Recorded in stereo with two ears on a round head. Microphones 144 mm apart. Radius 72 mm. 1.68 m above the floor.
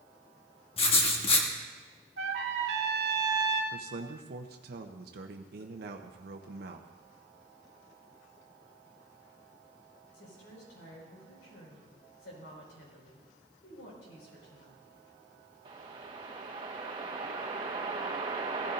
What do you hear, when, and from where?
0.8 s writing: 35° left (ahead or behind), 1.3 m
2.2 s a trumpet: 75° right (ahead or behind), 1.6 m
3.7 s a man speaking: 65° right (ahead or behind), 0.9 m
10.1 s a woman speaking: 85° left, 6 m
15.7 s a whoosh: 30° right (ahead or behind), 1.4 m